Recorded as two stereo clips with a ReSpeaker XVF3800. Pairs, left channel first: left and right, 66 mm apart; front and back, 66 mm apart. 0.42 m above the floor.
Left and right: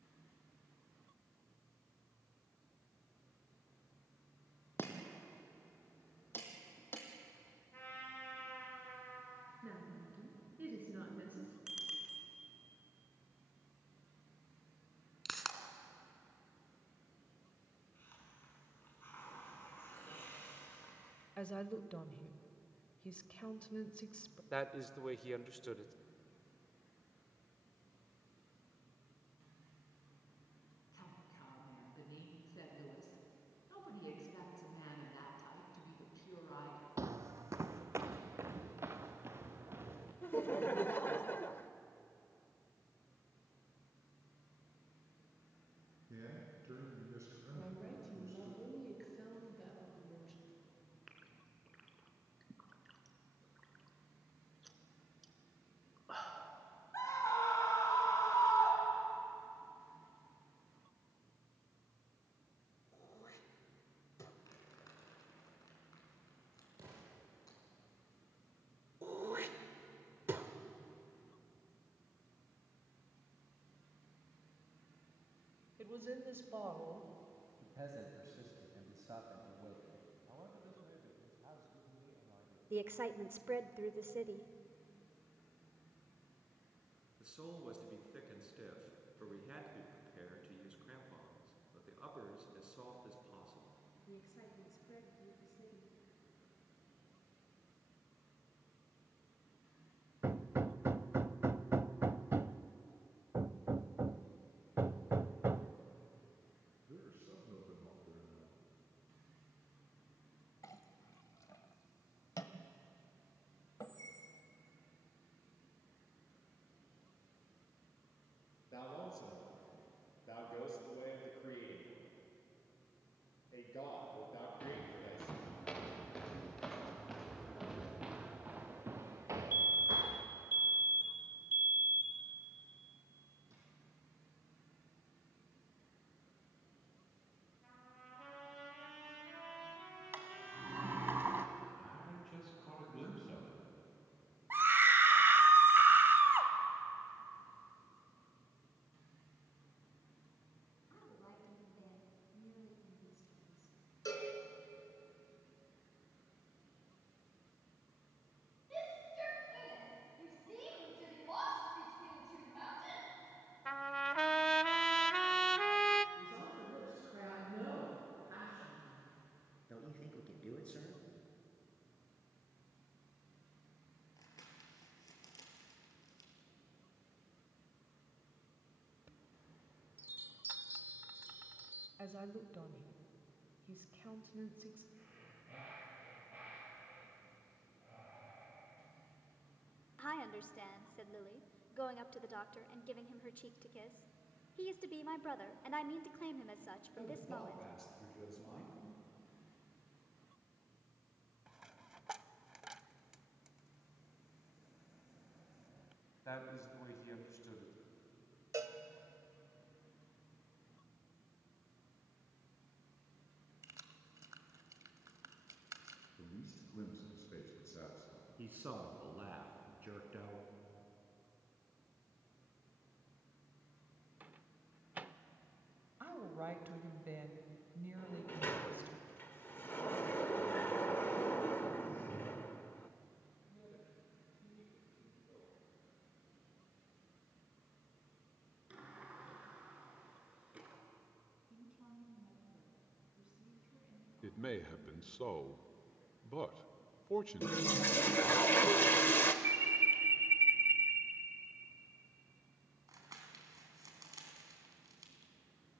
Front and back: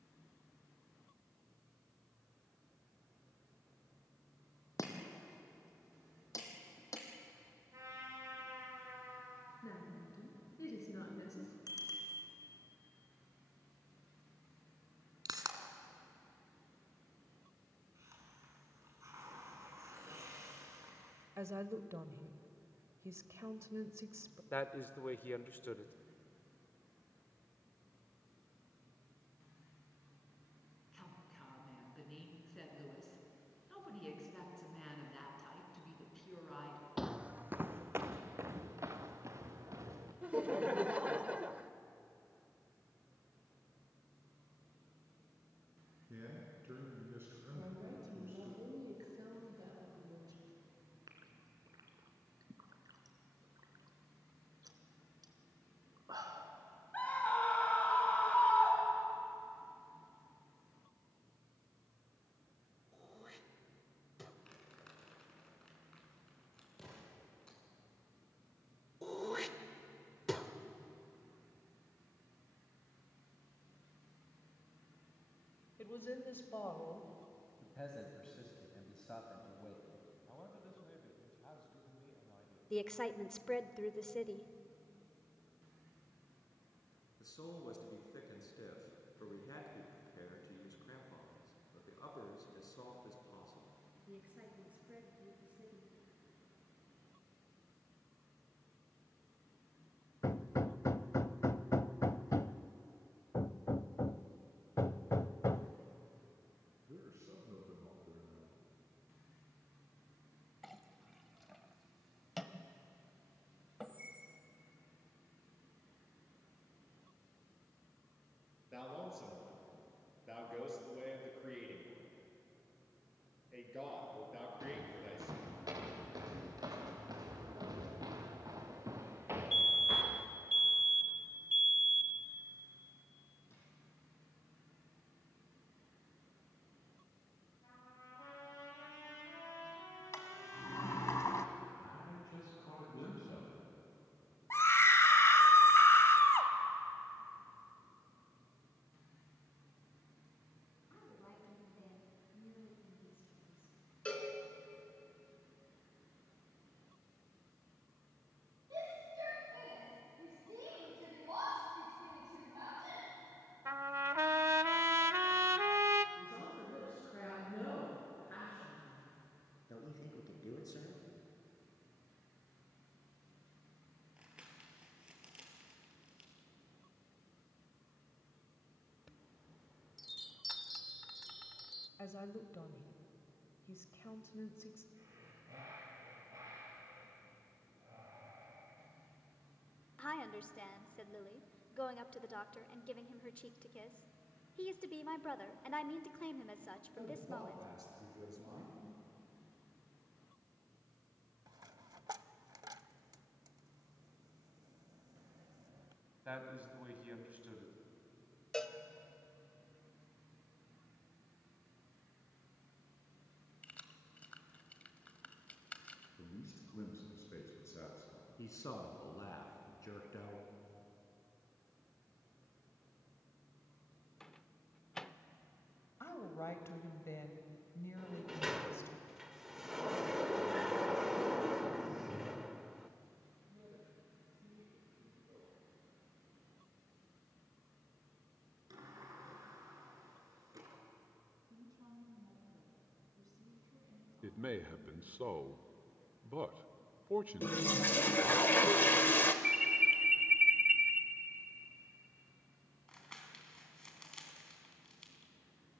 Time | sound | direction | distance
4.8 | chopping | 35° left | 3.5 m
7.7 | a trumpet | 145° left | 6 m
9.6 | a woman speaking | 30° right | 6 m
11.7 | a bicycle bell | 10° right | 3.5 m
15.2 | a pop | straight behind | 2 m
17.9 | a hiss | 145° left | 4.5 m
21.4 | a woman speaking | 155° left | 1.3 m
24.5 | a man speaking | 5° left | 0.9 m
30.9 | a woman speaking | 85° left | 6 m
37.0 | footsteps | 95° right | 0.6 m
40.2 | laughter | 125° left | 1.0 m
46.1 | a man speaking | 125° right | 4 m
47.5 | a woman speaking | straight behind | 8 m
51.1 | a gasp | straight behind | 2.5 m
56.9 | a scream | 65° left | 2 m
62.9 | throat clearing | 90° left | 2 m
64.5 | crumpling | 80° left | 5 m
66.8 | an explosion | 80° right | 9.5 m
69.0 | throat clearing | 85° right | 1.6 m
75.8 | a woman speaking | 45° right | 2.5 m
77.6 | a man speaking | 75° right | 2.5 m
80.3 | a man speaking | 75° right | 2 m
82.7 | a woman speaking | 75° right | 1.1 m
87.2 | a man speaking | 15° right | 4 m
94.1 | a woman speaking | 115° left | 5 m
100.2 | hammering | 40° right | 0.6 m
106.9 | a man speaking | 140° right | 4 m
110.6 | a clink | 90° left | 1.6 m
113.8 | a squeak | 115° left | 1.9 m
118.7 | a man speaking | 95° left | 7 m
124.6 | footsteps | 160° left | 8 m
129.5 | a fire alarm | 100° right | 2.5 m
133.5 | a drawer | 45° right | 7 m
137.6 | a trumpet | straight ahead | 8.5 m
140.1 | a sliding door | 35° right | 1.9 m
141.6 | a man speaking | 5° left | 9 m
144.5 | a scream | 40° right | 2 m
150.9 | a woman speaking | 55° left | 4.5 m
154.1 | a cowbell | 75° left | 4 m
158.7 | a shout | straight behind | 10 m
163.7 | a trumpet | 165° left | 0.7 m
166.2 | a woman speaking | 60° right | 7.5 m
169.7 | a man speaking | 20° left | 5.5 m
174.2 | crumpling | 110° left | 4.5 m
179.1 | a chime | 90° right | 1.0 m
182.0 | a woman speaking | 40° right | 1.9 m
184.9 | breathing | 150° right | 9 m
190.0 | a woman speaking | 50° left | 1.0 m
197.0 | a man speaking | 175° left | 8 m
201.5 | a dropped coin | 170° right | 0.6 m
206.2 | a man speaking | 115° left | 3 m
208.5 | a cowbell | 75° right | 1.6 m
213.6 | keys jangling | 65° right | 1.4 m
216.2 | a man speaking | 45° left | 5 m
218.4 | a man speaking | 30° right | 4 m
224.2 | a microwave | 70° right | 0.7 m
226.0 | a woman speaking | 35° right | 2.5 m
228.0 | a sliding door | 105° left | 1.0 m
233.4 | a man speaking | 160° left | 7.5 m
238.7 | a sliding door | 160° right | 4.5 m
241.5 | a woman speaking | 165° right | 5 m
244.2 | a man speaking | 155° left | 0.8 m
247.4 | a toilet flushing | 45° left | 1.2 m
249.4 | an alarm | 100° right | 2 m
252.9 | crumpling | 75° right | 4 m